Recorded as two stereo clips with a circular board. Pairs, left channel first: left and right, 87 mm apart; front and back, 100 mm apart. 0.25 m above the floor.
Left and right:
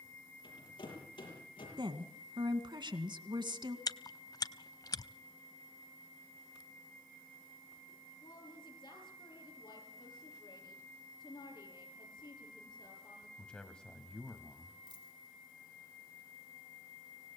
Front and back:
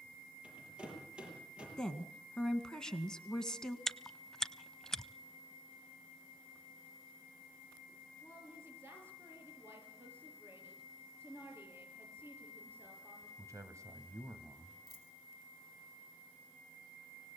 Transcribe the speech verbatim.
Then, her impressions were still... While his exasperated wife vociferated, Thénardier had seated himself on the... Whichever side you were on.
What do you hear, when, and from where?
0.4 s a rattle: 100° left, 7.5 m
1.8 s a woman speaking: 80° right, 2.0 m
3.9 s chewing: 85° left, 0.6 m
8.2 s a woman speaking: 115° left, 5.5 m
13.4 s a man speaking: 160° left, 1.8 m
14.9 s a dropped coin: 125° right, 3 m